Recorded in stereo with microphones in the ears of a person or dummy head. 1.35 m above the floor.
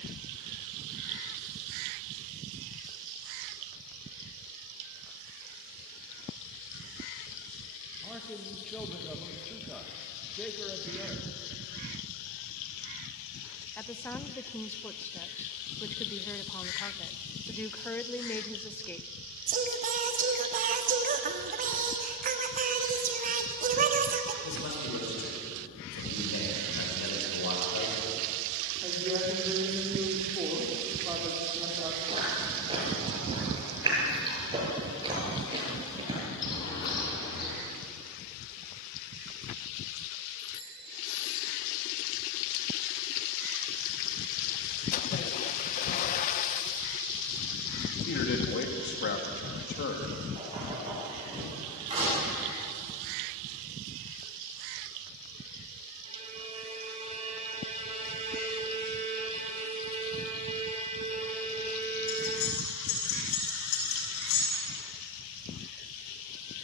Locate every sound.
8.0 s a man speaking: 5° left (ahead or behind), 2 m
13.8 s a woman speaking: 10° left (ahead or behind), 0.7 m
19.5 s singing: 35° right (ahead or behind), 1.5 m
24.4 s a man speaking: 80° left, 7 m
28.8 s a woman speaking: 15° right (ahead or behind), 3.5 m
32.1 s chewing: 25° right (ahead or behind), 7 m
36.4 s a bird: 25° left (ahead or behind), 6 m
40.4 s a bicycle bell: 30° left (ahead or behind), 3 m
44.9 s a splash: 45° left (ahead or behind), 0.7 m
48.0 s a man speaking: 50° left (ahead or behind), 2.5 m
50.4 s knocking: 25° right (ahead or behind), 10 m
56.0 s a violin: 25° right (ahead or behind), 1.9 m
62.1 s cutlery clinking: 70° left (ahead or behind), 7 m